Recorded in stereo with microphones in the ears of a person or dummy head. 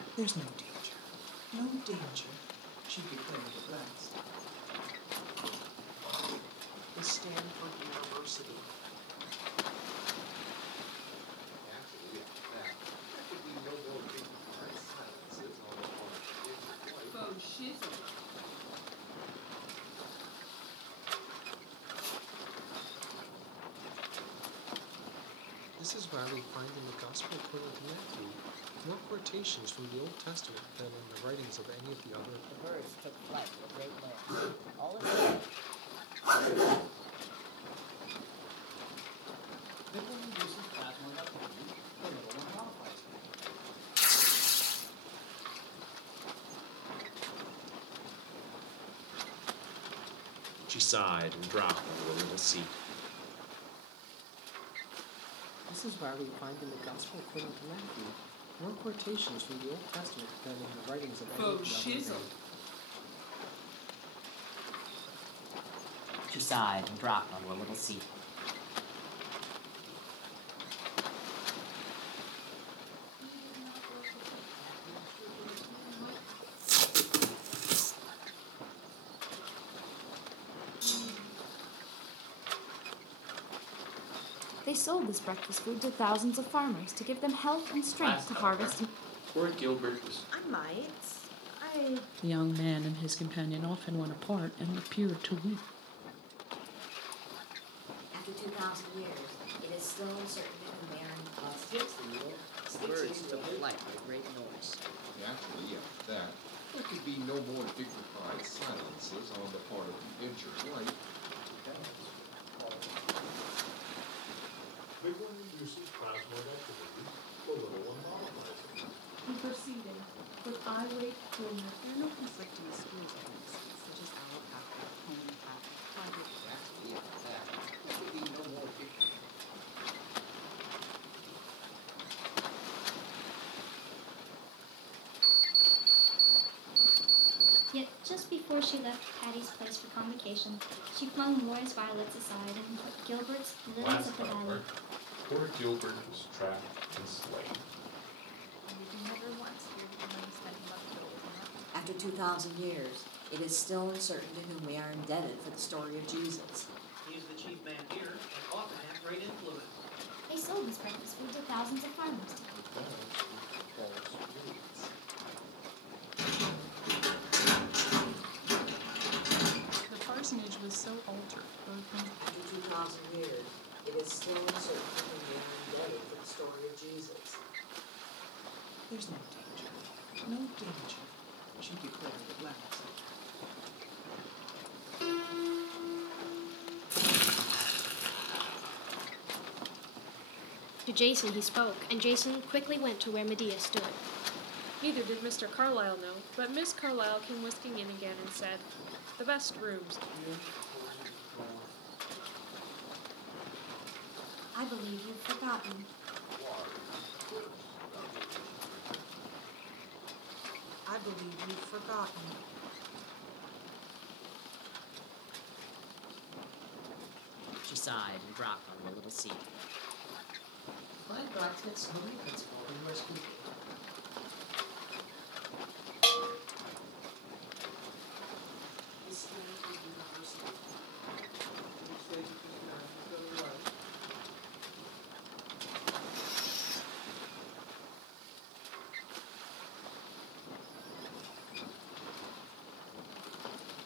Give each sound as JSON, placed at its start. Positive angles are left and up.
{"t": 0.2, "sound": "a woman speaking", "side_deg": 15, "distance_m": 0.6}
{"t": 5.4, "sound": "chewing", "side_deg": 25, "distance_m": 5.0}
{"t": 7.0, "sound": "a woman speaking", "side_deg": -55, "distance_m": 1.1}
{"t": 11.6, "sound": "a man speaking", "side_deg": 20, "distance_m": 4.5}
{"t": 17.0, "sound": "a woman speaking", "side_deg": 20, "distance_m": 2.5}
{"t": 21.9, "sound": "chopping", "side_deg": 60, "distance_m": 3.5}
{"t": 25.8, "sound": "a man speaking", "side_deg": -70, "distance_m": 0.8}
{"t": 32.5, "sound": "a man speaking", "side_deg": -35, "distance_m": 0.7}
{"t": 34.3, "sound": "a zipper", "side_deg": 85, "distance_m": 3.0}
{"t": 39.9, "sound": "a man speaking", "side_deg": 20, "distance_m": 2.5}
{"t": 44.0, "sound": "tearing paper", "side_deg": 45, "distance_m": 0.7}
{"t": 50.7, "sound": "a man speaking", "side_deg": -55, "distance_m": 0.9}
{"t": 55.7, "sound": "a man speaking", "side_deg": 10, "distance_m": 1.2}
{"t": 61.3, "sound": "a woman speaking", "side_deg": 55, "distance_m": 1.6}
{"t": 66.3, "sound": "a man speaking", "side_deg": 10, "distance_m": 1.5}
{"t": 73.2, "sound": "a man speaking", "side_deg": 65, "distance_m": 3.5}
{"t": 76.4, "sound": "tape being pulled", "side_deg": -65, "distance_m": 0.8}
{"t": 80.8, "sound": "a clunk", "side_deg": 30, "distance_m": 4.0}
{"t": 84.7, "sound": "a woman speaking", "side_deg": 10, "distance_m": 0.8}
{"t": 87.9, "sound": "a man speaking", "side_deg": 0, "distance_m": 3.5}
{"t": 90.3, "sound": "a woman speaking", "side_deg": 60, "distance_m": 0.8}
{"t": 92.2, "sound": "a woman speaking", "side_deg": 0, "distance_m": 0.6}
{"t": 98.1, "sound": "a woman speaking", "side_deg": 50, "distance_m": 3.5}
{"t": 101.4, "sound": "a man speaking", "side_deg": -35, "distance_m": 1.7}
{"t": 102.7, "sound": "a man speaking", "side_deg": -65, "distance_m": 0.6}
{"t": 105.2, "sound": "a man speaking", "side_deg": 25, "distance_m": 2.0}
{"t": 111.5, "sound": "a man speaking", "side_deg": 75, "distance_m": 3.0}
{"t": 115.0, "sound": "a man speaking", "side_deg": 80, "distance_m": 4.5}
{"t": 119.3, "sound": "a woman speaking", "side_deg": -5, "distance_m": 1.6}
{"t": 121.8, "sound": "a woman speaking", "side_deg": 70, "distance_m": 0.7}
{"t": 126.4, "sound": "a man speaking", "side_deg": -20, "distance_m": 2.5}
{"t": 129.0, "sound": "a chime", "side_deg": 50, "distance_m": 3.5}
{"t": 135.2, "sound": "an alarm clock", "side_deg": -45, "distance_m": 0.6}
{"t": 137.7, "sound": "a woman speaking", "side_deg": -35, "distance_m": 0.9}
{"t": 143.7, "sound": "a man speaking", "side_deg": 60, "distance_m": 4.0}
{"t": 148.7, "sound": "a woman speaking", "side_deg": 55, "distance_m": 1.1}
{"t": 151.7, "sound": "a woman speaking", "side_deg": -15, "distance_m": 1.7}
{"t": 157.1, "sound": "a man speaking", "side_deg": 5, "distance_m": 4.5}
{"t": 160.3, "sound": "a woman speaking", "side_deg": 50, "distance_m": 1.8}
{"t": 162.5, "sound": "a man speaking", "side_deg": 40, "distance_m": 1.5}
{"t": 166.2, "sound": "a rattle", "side_deg": 75, "distance_m": 4.0}
{"t": 169.9, "sound": "a woman speaking", "side_deg": -55, "distance_m": 0.7}
{"t": 172.2, "sound": "a woman speaking", "side_deg": 85, "distance_m": 4.5}
{"t": 178.9, "sound": "a woman speaking", "side_deg": 0, "distance_m": 2.0}
{"t": 185.0, "sound": "a piano", "side_deg": 50, "distance_m": 1.3}
{"t": 186.9, "sound": "crumpling", "side_deg": 5, "distance_m": 1.2}
{"t": 190.9, "sound": "a woman speaking", "side_deg": 35, "distance_m": 0.6}
{"t": 194.8, "sound": "a woman speaking", "side_deg": -45, "distance_m": 0.6}
{"t": 200.1, "sound": "a drawer", "side_deg": 45, "distance_m": 2.0}
{"t": 204.5, "sound": "a woman speaking", "side_deg": -25, "distance_m": 0.8}
{"t": 206.2, "sound": "a man speaking", "side_deg": 35, "distance_m": 4.5}
{"t": 210.9, "sound": "a woman speaking", "side_deg": -65, "distance_m": 0.8}
{"t": 217.7, "sound": "a man speaking", "side_deg": 60, "distance_m": 0.8}
{"t": 221.0, "sound": "a man speaking", "side_deg": 70, "distance_m": 2.5}
{"t": 226.0, "sound": "a bell", "side_deg": 30, "distance_m": 1.3}
{"t": 229.0, "sound": "a woman speaking", "side_deg": -35, "distance_m": 3.5}
{"t": 231.8, "sound": "a woman speaking", "side_deg": 50, "distance_m": 4.0}
{"t": 236.2, "sound": "a squeak", "side_deg": 50, "distance_m": 1.4}